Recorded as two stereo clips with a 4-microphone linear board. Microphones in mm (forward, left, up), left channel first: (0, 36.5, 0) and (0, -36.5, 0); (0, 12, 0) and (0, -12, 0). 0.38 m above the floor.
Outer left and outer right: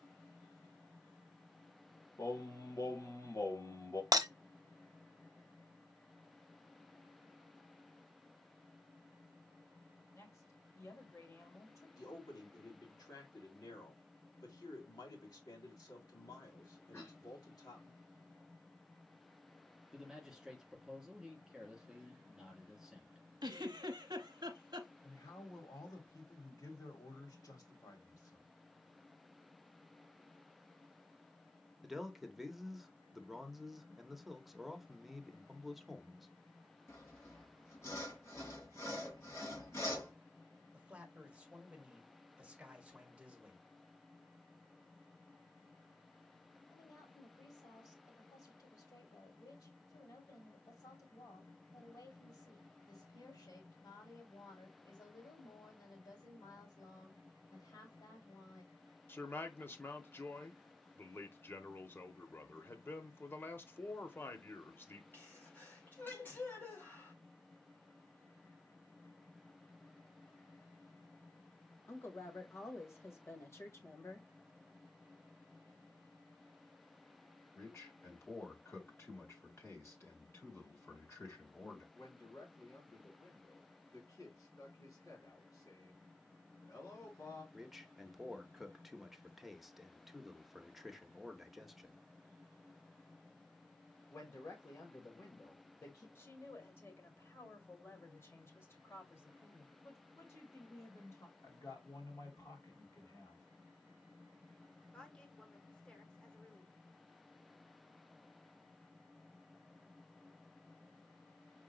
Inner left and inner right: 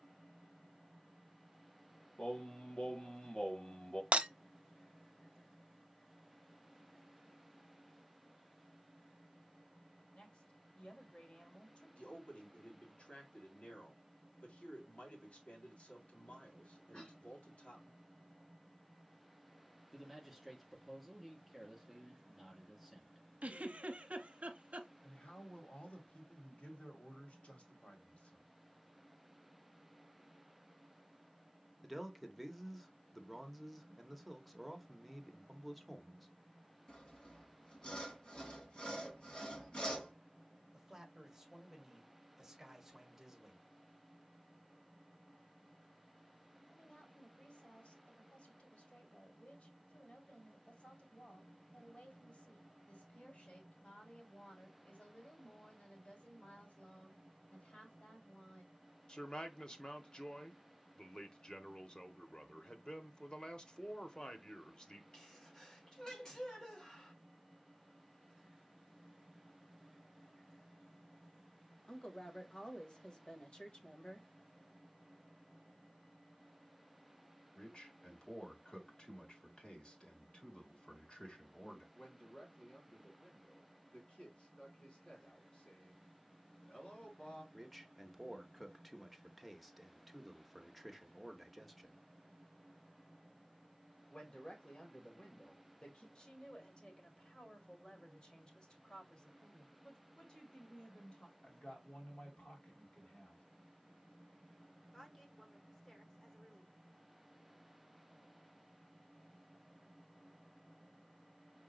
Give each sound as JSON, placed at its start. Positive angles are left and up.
{"t": 2.2, "sound": "singing", "side_deg": 45, "distance_m": 1.1}
{"t": 4.1, "sound": "breaking glass", "side_deg": -60, "distance_m": 0.6}
{"t": 10.1, "sound": "a woman speaking", "side_deg": 45, "distance_m": 1.8}
{"t": 12.0, "sound": "a man speaking", "side_deg": 65, "distance_m": 2.5}
{"t": 16.9, "sound": "a cough", "side_deg": 30, "distance_m": 2.0}
{"t": 19.9, "sound": "a man speaking", "side_deg": -5, "distance_m": 4.0}
{"t": 23.4, "sound": "a giggle", "side_deg": -85, "distance_m": 0.9}
{"t": 25.0, "sound": "a man speaking", "side_deg": 55, "distance_m": 2.0}
{"t": 31.8, "sound": "a man speaking", "side_deg": 0, "distance_m": 0.8}
{"t": 36.9, "sound": "sawing", "side_deg": 40, "distance_m": 3.0}
{"t": 40.7, "sound": "a man speaking", "side_deg": -15, "distance_m": 1.7}
{"t": 46.7, "sound": "a woman speaking", "side_deg": 60, "distance_m": 2.0}
{"t": 52.8, "sound": "a woman speaking", "side_deg": 55, "distance_m": 2.5}
{"t": 59.1, "sound": "a man speaking", "side_deg": 30, "distance_m": 1.0}
{"t": 65.1, "sound": "a sneeze", "side_deg": 25, "distance_m": 3.5}
{"t": 71.9, "sound": "a woman speaking", "side_deg": 35, "distance_m": 1.3}
{"t": 77.5, "sound": "a man speaking", "side_deg": 40, "distance_m": 2.5}
{"t": 81.9, "sound": "a man speaking", "side_deg": 50, "distance_m": 3.0}
{"t": 87.5, "sound": "a man speaking", "side_deg": 0, "distance_m": 0.8}
{"t": 94.1, "sound": "a man speaking", "side_deg": 40, "distance_m": 1.2}
{"t": 96.2, "sound": "a woman speaking", "side_deg": 40, "distance_m": 1.8}
{"t": 99.8, "sound": "a woman speaking", "side_deg": 35, "distance_m": 1.8}
{"t": 101.4, "sound": "a man speaking", "side_deg": 55, "distance_m": 2.5}
{"t": 104.9, "sound": "a woman speaking", "side_deg": 15, "distance_m": 1.1}